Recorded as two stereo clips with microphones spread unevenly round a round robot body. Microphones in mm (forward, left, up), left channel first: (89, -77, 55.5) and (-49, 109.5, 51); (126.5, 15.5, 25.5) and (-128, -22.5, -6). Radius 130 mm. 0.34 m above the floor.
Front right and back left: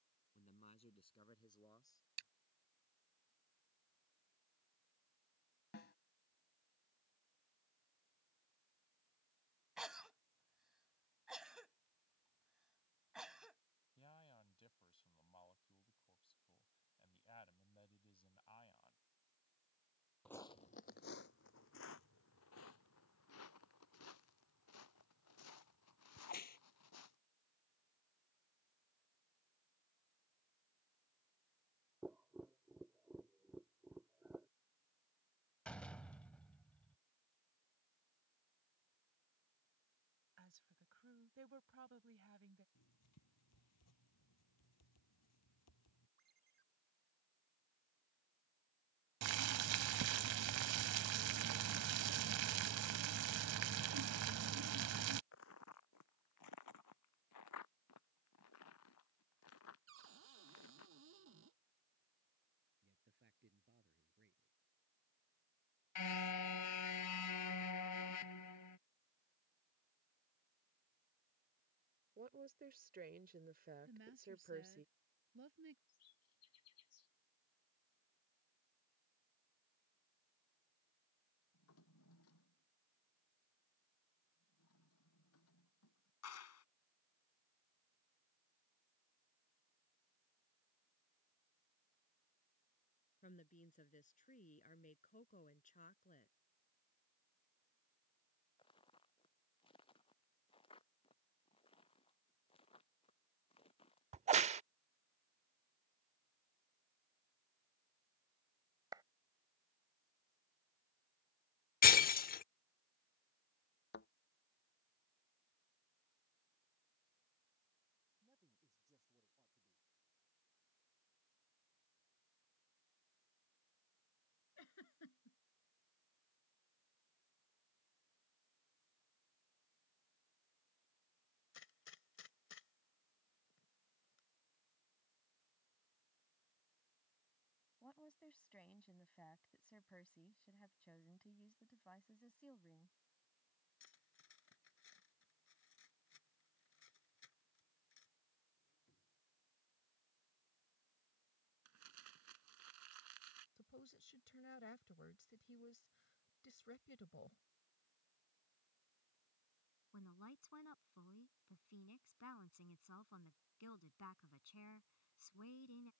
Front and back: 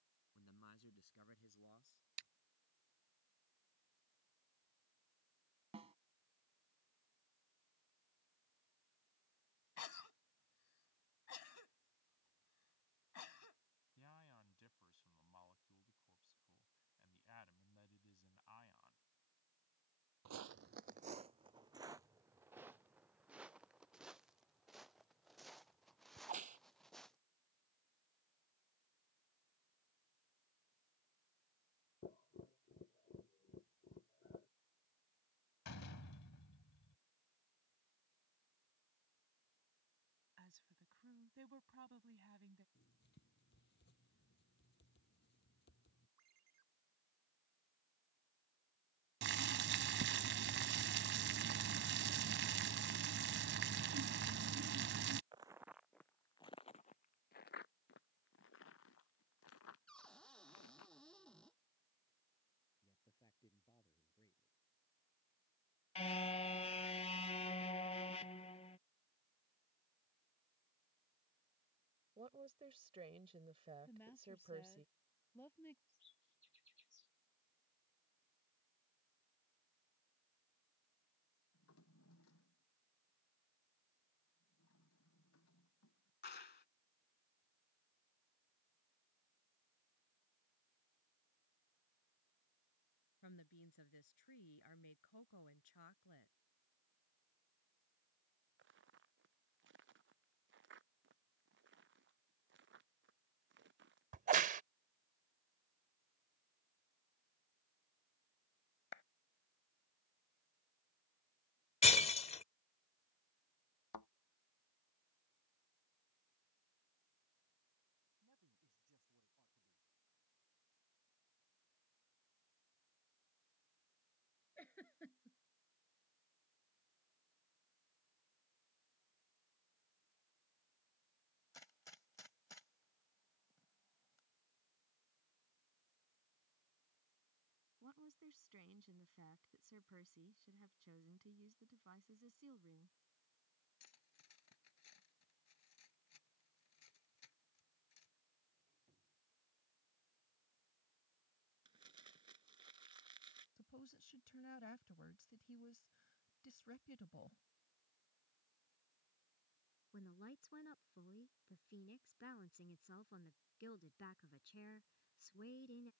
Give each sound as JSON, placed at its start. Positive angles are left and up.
{"t": 0.3, "sound": "a man speaking", "azimuth_deg": 5}
{"t": 2.2, "sound": "chewing", "azimuth_deg": 160}
{"t": 5.7, "sound": "a snare drum", "azimuth_deg": -105}
{"t": 9.8, "sound": "a cough", "azimuth_deg": 40}
{"t": 14.0, "sound": "a man speaking", "azimuth_deg": 10}
{"t": 20.2, "sound": "footsteps", "azimuth_deg": -140}
{"t": 26.2, "sound": "a crack", "azimuth_deg": -110}
{"t": 32.0, "sound": "tapping", "azimuth_deg": 45}
{"t": 35.6, "sound": "a door slam", "azimuth_deg": 30}
{"t": 40.4, "sound": "a woman speaking", "azimuth_deg": 155}
{"t": 42.8, "sound": "writing", "azimuth_deg": -40}
{"t": 46.2, "sound": "a ringtone", "azimuth_deg": 180}
{"t": 49.2, "sound": "boiling", "azimuth_deg": 140}
{"t": 55.3, "sound": "footsteps", "azimuth_deg": -95}
{"t": 59.9, "sound": "a cupboard door", "azimuth_deg": 95}
{"t": 62.8, "sound": "a man speaking", "azimuth_deg": 85}
{"t": 66.0, "sound": "a car horn", "azimuth_deg": -60}
{"t": 72.2, "sound": "a woman speaking", "azimuth_deg": 140}
{"t": 73.8, "sound": "a woman speaking", "azimuth_deg": 90}
{"t": 75.9, "sound": "a bird", "azimuth_deg": -60}
{"t": 81.5, "sound": "a drawer", "azimuth_deg": -30}
{"t": 86.2, "sound": "a clap", "azimuth_deg": -45}
{"t": 93.2, "sound": "a woman speaking", "azimuth_deg": 5}
{"t": 98.6, "sound": "footsteps", "azimuth_deg": -125}
{"t": 104.1, "sound": "a crack", "azimuth_deg": 165}
{"t": 108.9, "sound": "a clap", "azimuth_deg": 55}
{"t": 111.8, "sound": "breaking glass", "azimuth_deg": -55}
{"t": 113.9, "sound": "a thud", "azimuth_deg": -10}
{"t": 118.2, "sound": "a man speaking", "azimuth_deg": -155}
{"t": 124.6, "sound": "a giggle", "azimuth_deg": -75}
{"t": 131.5, "sound": "a gunshot", "azimuth_deg": -75}
{"t": 137.8, "sound": "a woman speaking", "azimuth_deg": -140}
{"t": 143.8, "sound": "cutlery clinking", "azimuth_deg": -20}
{"t": 148.6, "sound": "a squeak", "azimuth_deg": -105}
{"t": 151.7, "sound": "crumpling", "azimuth_deg": 115}
{"t": 153.6, "sound": "a woman speaking", "azimuth_deg": -30}
{"t": 159.9, "sound": "a woman speaking", "azimuth_deg": -45}